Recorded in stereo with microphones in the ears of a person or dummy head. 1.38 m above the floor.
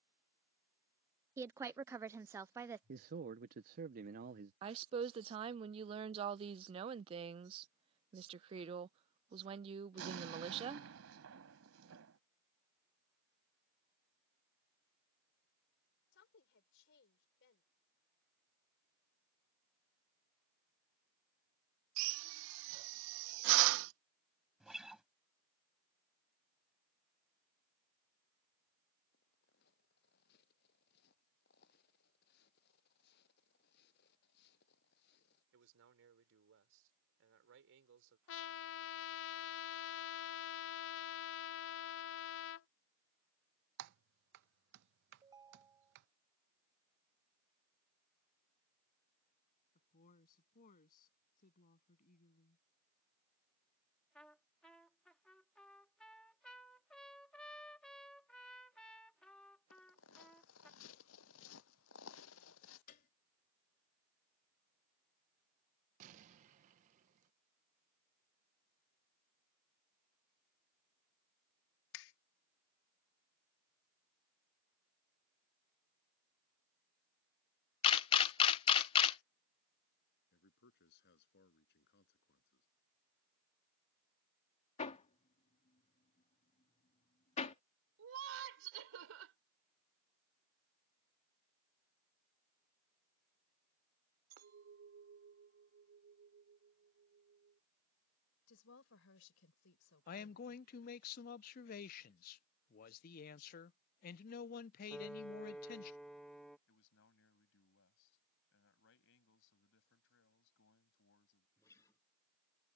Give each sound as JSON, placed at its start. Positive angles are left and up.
{"t": 1.4, "sound": "a woman speaking", "side_deg": -20}
{"t": 2.9, "sound": "a man speaking", "side_deg": -50}
{"t": 4.6, "sound": "a woman speaking", "side_deg": -30}
{"t": 10.0, "sound": "an explosion", "side_deg": -85}
{"t": 16.1, "sound": "a woman speaking", "side_deg": 65}
{"t": 22.0, "sound": "a drill", "side_deg": -75}
{"t": 24.6, "sound": "a guitar", "side_deg": 0}
{"t": 29.1, "sound": "footsteps", "side_deg": 55}
{"t": 35.5, "sound": "a man speaking", "side_deg": -70}
{"t": 38.3, "sound": "a trumpet", "side_deg": 70}
{"t": 43.8, "sound": "typing on a keyboard", "side_deg": -65}
{"t": 45.2, "sound": "a ringtone", "side_deg": -25}
{"t": 49.8, "sound": "a woman speaking", "side_deg": 50}
{"t": 54.1, "sound": "a trumpet", "side_deg": 0}
{"t": 59.7, "sound": "footsteps", "side_deg": 80}
{"t": 62.9, "sound": "a piano", "side_deg": 55}
{"t": 66.0, "sound": "an explosion", "side_deg": -45}
{"t": 71.9, "sound": "a finger snap", "side_deg": 80}
{"t": 77.8, "sound": "a camera shutter", "side_deg": 25}
{"t": 80.3, "sound": "a man speaking", "side_deg": 65}
{"t": 84.8, "sound": "hammering", "side_deg": 40}
{"t": 88.0, "sound": "laughter", "side_deg": -80}
{"t": 94.3, "sound": "a clink", "side_deg": -55}
{"t": 98.5, "sound": "a woman speaking", "side_deg": 85}
{"t": 100.1, "sound": "a man speaking", "side_deg": 50}
{"t": 104.9, "sound": "a piano", "side_deg": 5}
{"t": 106.7, "sound": "a man speaking", "side_deg": 75}
{"t": 111.6, "sound": "a guitar", "side_deg": 15}